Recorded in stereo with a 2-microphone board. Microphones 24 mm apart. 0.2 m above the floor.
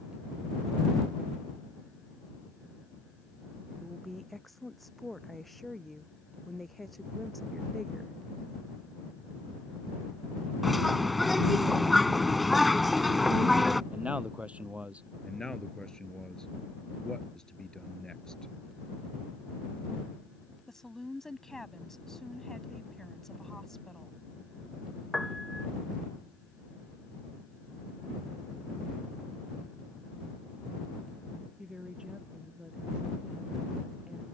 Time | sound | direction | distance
3.8 | a woman speaking | 5° left (ahead or behind) | ?
10.6 | a bird | 5° right (ahead or behind) | ?
13.9 | a man speaking | 65° right (ahead or behind) | ?
15.2 | a man speaking | 30° left (ahead or behind) | ?
20.7 | a woman speaking | 20° left (ahead or behind) | ?
25.1 | a piano | centre (ahead or behind) | ?
31.6 | a woman speaking | 35° right (ahead or behind) | ?